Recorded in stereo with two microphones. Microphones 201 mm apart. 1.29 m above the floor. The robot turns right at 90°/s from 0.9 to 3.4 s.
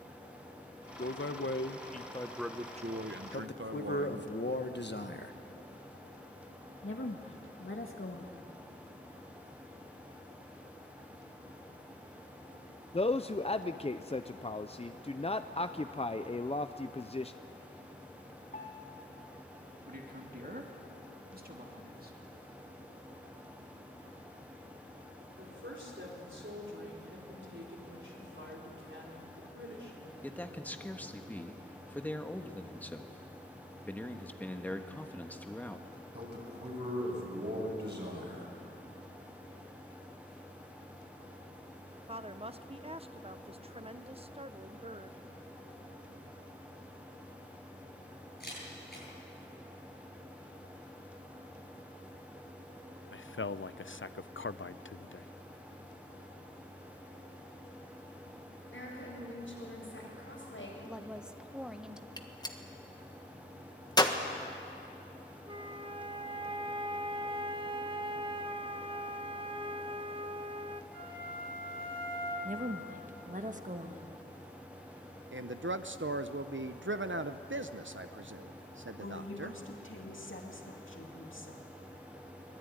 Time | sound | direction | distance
1.0 | a man speaking | 50° left | 1.0 m
3.3 | a man speaking | 65° left (ahead or behind) | 1.4 m
6.8 | a woman speaking | 85° left | 1.5 m
12.9 | a man speaking | 30° left (ahead or behind) | 0.5 m
18.5 | a piano | 45° left (ahead or behind) | 2.5 m
19.9 | a man speaking | 45° right (ahead or behind) | 3 m
25.4 | a woman speaking | 70° right (ahead or behind) | 4.5 m
30.2 | a man speaking | 10° left (ahead or behind) | 1.3 m
36.1 | a man speaking | 55° right (ahead or behind) | 7 m
42.1 | a woman speaking | 30° right (ahead or behind) | 0.8 m
48.4 | a camera shutter | 50° left (ahead or behind) | 9 m
53.1 | a man speaking | 75° left (ahead or behind) | 0.5 m
58.7 | a woman speaking | 75° left (ahead or behind) | 8.5 m
60.9 | a woman speaking | 5° right (ahead or behind) | 1.0 m
62.2 | a gunshot | 20° left (ahead or behind) | 1.4 m
65.5 | a flute | 25° right (ahead or behind) | 0.8 m
70.9 | a flute | 50° left (ahead or behind) | 7 m
72.4 | a woman speaking | 40° right (ahead or behind) | 1.4 m
75.3 | a man speaking | 75° right (ahead or behind) | 0.6 m
79.0 | a woman speaking | 80° left | 2.5 m